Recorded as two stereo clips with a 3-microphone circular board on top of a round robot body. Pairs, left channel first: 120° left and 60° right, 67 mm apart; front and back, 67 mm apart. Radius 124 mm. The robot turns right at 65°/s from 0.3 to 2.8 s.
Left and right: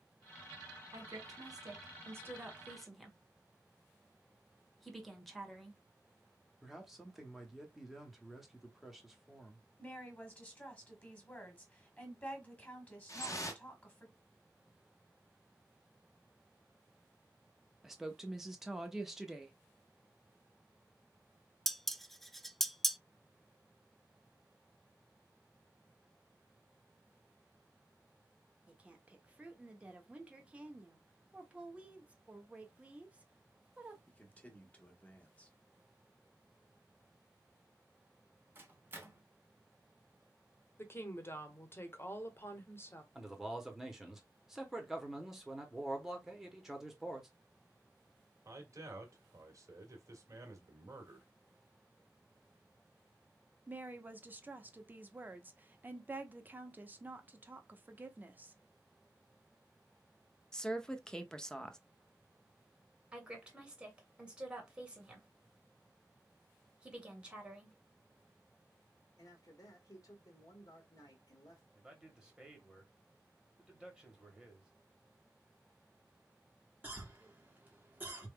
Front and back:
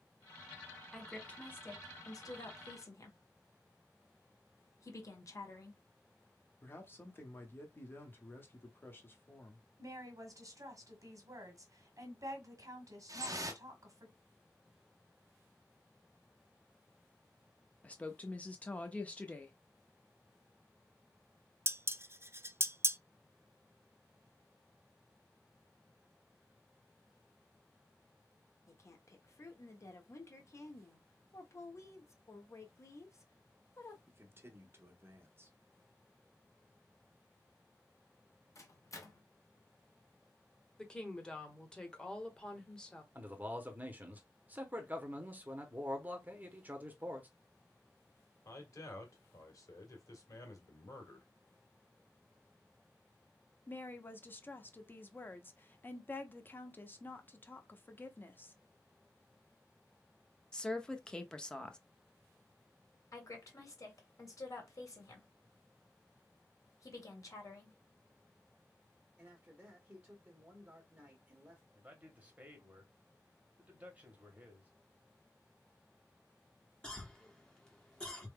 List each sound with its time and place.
0.9 s a woman speaking: 90° right, 1.5 m; by 5.8 s 30° left, 1.5 m
6.6 s a man speaking: 25° left, 1.3 m
9.8 s a woman speaking: straight behind, 1.8 m
13.1 s dripping: 155° left, 1.1 m
17.8 s a woman speaking: 15° left, 0.8 m
21.7 s dishes clattering: 155° right, 0.5 m
28.7 s a woman speaking: 5° left, 1.0 m
34.1 s a man speaking: 175° left, 1.2 m
38.5 s a microwave: 10° right, 1.3 m
40.8 s a woman speaking: 75° left, 1.1 m
43.1 s a man speaking: 140° right, 1.0 m
48.5 s a man speaking: 25° right, 1.7 m
53.7 s a woman speaking: 25° right, 0.9 m
60.5 s a woman speaking: 55° left, 0.8 m
63.1 s a woman speaking: 10° left, 2 m
69.2 s a man speaking: 120° left, 1.5 m
71.8 s a man speaking: 135° right, 1.3 m
76.8 s a cough: 55° right, 1.1 m